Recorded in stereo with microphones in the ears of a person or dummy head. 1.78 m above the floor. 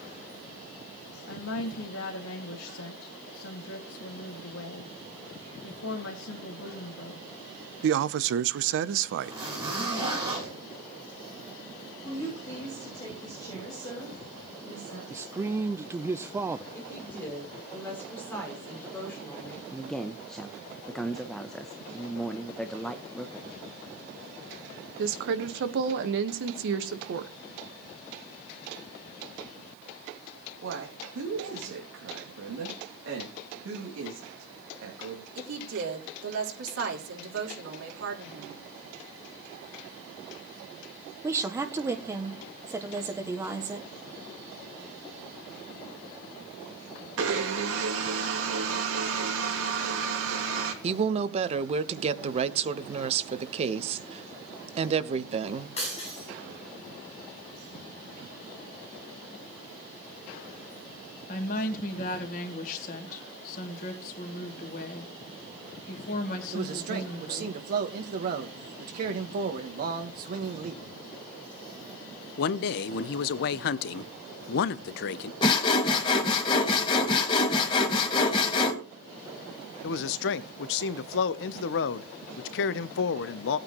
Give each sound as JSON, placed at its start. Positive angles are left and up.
{"t": 1.3, "sound": "a woman speaking", "side_deg": 80, "distance_m": 2.0}
{"t": 7.8, "sound": "a man speaking", "side_deg": -60, "distance_m": 0.6}
{"t": 9.2, "sound": "a zipper", "side_deg": -15, "distance_m": 9.5}
{"t": 12.0, "sound": "a woman speaking", "side_deg": 25, "distance_m": 7.0}
{"t": 15.1, "sound": "a man speaking", "side_deg": -15, "distance_m": 0.6}
{"t": 16.7, "sound": "a woman speaking", "side_deg": 15, "distance_m": 6.0}
{"t": 19.7, "sound": "a man speaking", "side_deg": 5, "distance_m": 0.7}
{"t": 25.0, "sound": "a woman speaking", "side_deg": -60, "distance_m": 1.3}
{"t": 30.6, "sound": "a woman speaking", "side_deg": -65, "distance_m": 3.0}
{"t": 35.4, "sound": "a woman speaking", "side_deg": -80, "distance_m": 4.0}
{"t": 41.2, "sound": "a woman speaking", "side_deg": -20, "distance_m": 1.0}
{"t": 47.2, "sound": "a blender", "side_deg": -80, "distance_m": 2.5}
{"t": 50.8, "sound": "a woman speaking", "side_deg": -35, "distance_m": 0.9}
{"t": 55.8, "sound": "breaking glass", "side_deg": 35, "distance_m": 9.0}
{"t": 61.3, "sound": "a woman speaking", "side_deg": 50, "distance_m": 2.5}
{"t": 66.5, "sound": "a man speaking", "side_deg": -50, "distance_m": 1.4}
{"t": 72.4, "sound": "a man speaking", "side_deg": 60, "distance_m": 0.6}
{"t": 75.4, "sound": "sawing", "side_deg": 30, "distance_m": 2.0}
{"t": 79.8, "sound": "a man speaking", "side_deg": 65, "distance_m": 0.7}